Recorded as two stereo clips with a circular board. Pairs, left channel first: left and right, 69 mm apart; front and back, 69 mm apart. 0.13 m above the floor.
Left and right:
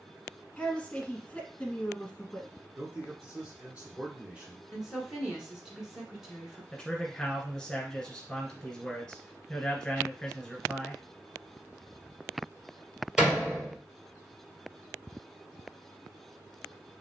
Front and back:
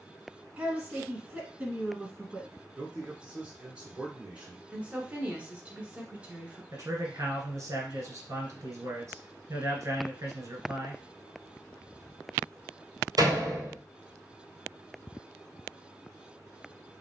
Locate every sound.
0.6 s a woman speaking: 140° left, 1.2 m
2.8 s a man speaking: 130° right, 1.8 m
4.7 s a woman speaking: 155° right, 1.4 m
6.7 s a man speaking: 175° left, 2 m
13.2 s a door slam: 165° right, 1.8 m